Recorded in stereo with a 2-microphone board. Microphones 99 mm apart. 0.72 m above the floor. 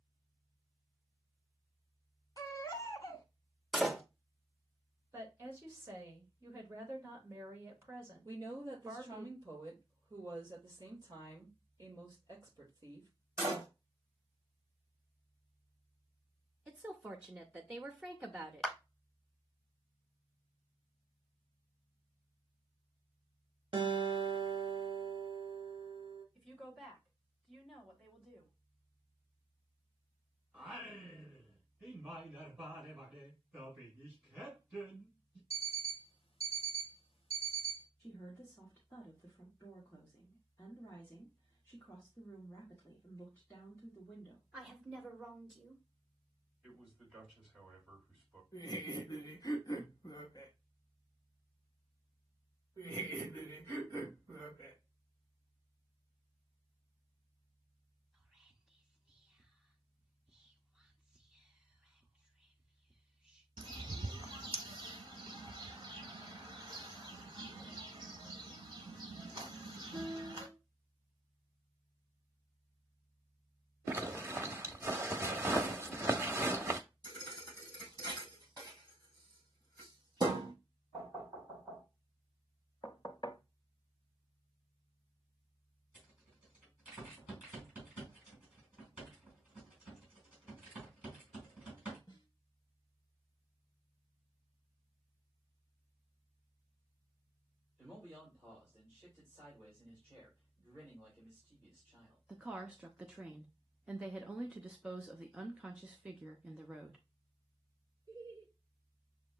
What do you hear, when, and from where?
2.4 s a baby crying: 35° left (ahead or behind), 0.8 m
3.7 s a door slam: 5° right (ahead or behind), 0.6 m
5.1 s a woman speaking: 25° right (ahead or behind), 1.4 m
8.2 s a woman speaking: 45° right (ahead or behind), 2.5 m
13.4 s a door slam: 30° right (ahead or behind), 2.5 m
16.7 s a woman speaking: 10° right (ahead or behind), 0.6 m
18.6 s a clap: 5° left (ahead or behind), 0.6 m
23.7 s a guitar: 55° right (ahead or behind), 1.5 m
26.4 s a woman speaking: 5° left (ahead or behind), 1.9 m
30.5 s singing: 25° right (ahead or behind), 3.5 m
35.5 s an alarm clock: 80° left, 0.9 m
38.0 s a woman speaking: 20° left (ahead or behind), 1.1 m
44.5 s a woman speaking: 10° right (ahead or behind), 2 m
46.6 s a man speaking: 15° right (ahead or behind), 3 m
48.5 s laughter: 40° left (ahead or behind), 0.8 m
52.8 s laughter: 35° right (ahead or behind), 2.5 m
58.1 s whispering: 10° right (ahead or behind), 0.7 m
63.6 s a bird: 45° right (ahead or behind), 0.9 m
69.9 s a piano: 40° right (ahead or behind), 3 m
73.9 s a zipper: 25° right (ahead or behind), 0.5 m
77.0 s a thud: 40° right (ahead or behind), 1.5 m
80.9 s knocking: 30° right (ahead or behind), 2.5 m
82.8 s knocking: 45° left (ahead or behind), 0.5 m
86.0 s a rattle: 20° right (ahead or behind), 4 m
92.1 s a snare drum: 45° left (ahead or behind), 1.6 m
97.8 s a man speaking: 20° right (ahead or behind), 3 m
102.3 s a woman speaking: 15° right (ahead or behind), 0.5 m
108.1 s laughter: 45° right (ahead or behind), 3 m